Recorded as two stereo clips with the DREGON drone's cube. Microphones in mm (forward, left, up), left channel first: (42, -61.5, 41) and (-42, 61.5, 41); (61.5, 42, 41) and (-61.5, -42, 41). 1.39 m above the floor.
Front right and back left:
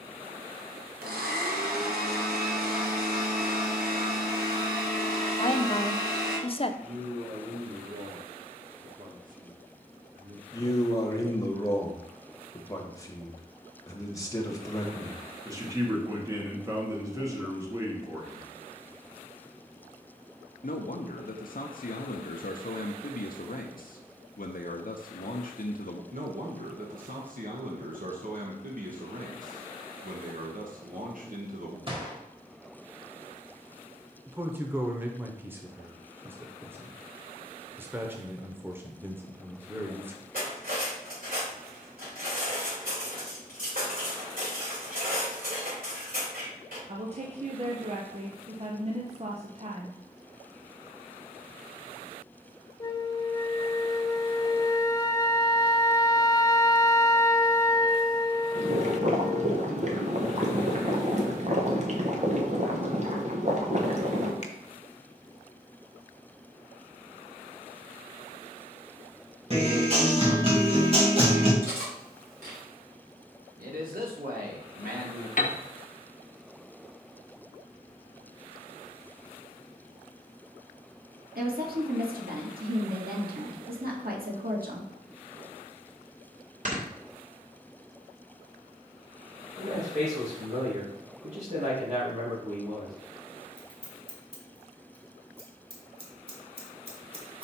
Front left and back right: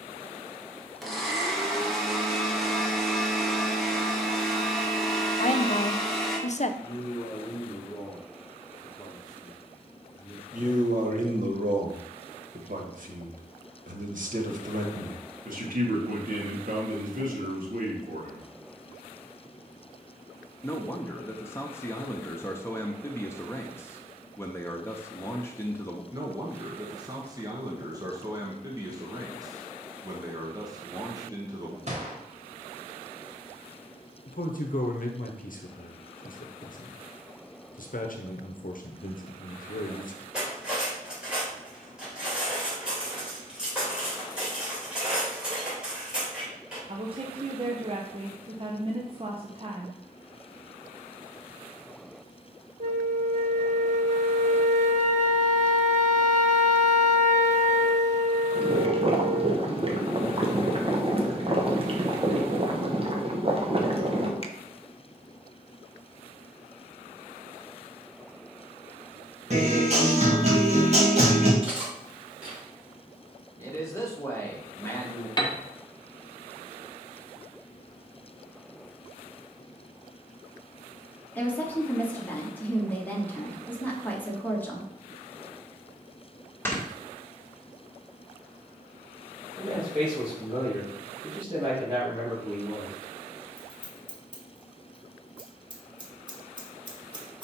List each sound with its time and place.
1.0 s a blender: 125° left, 1.3 m
5.4 s a woman speaking: 5° right, 0.6 m
6.8 s a man speaking: 100° left, 1.3 m
10.5 s a man speaking: 125° right, 1.3 m
15.4 s a man speaking: 165° right, 1.6 m
20.6 s a man speaking: 40° right, 0.6 m
26.1 s a man speaking: 150° left, 1.1 m
31.9 s a gunshot: 175° left, 1.9 m
34.3 s a man speaking: 50° left, 0.8 m
40.3 s cutlery clinking: 130° left, 3.5 m
46.9 s a woman speaking: 165° left, 0.7 m
52.8 s a flute: 120° right, 0.6 m
58.5 s boiling: 165° left, 1.0 m
64.4 s a finger snap: 15° right, 0.7 m
69.5 s a guitar: 175° left, 2 m
71.6 s cutlery clinking: 135° left, 3 m
73.6 s a man speaking: 105° left, 1.8 m
75.4 s a piano: 25° right, 0.7 m
81.3 s a woman speaking: 115° left, 1.6 m
86.7 s snoring: 110° left, 1.6 m
89.6 s a man speaking: 145° left, 3 m
93.6 s scissors: 165° left, 1.7 m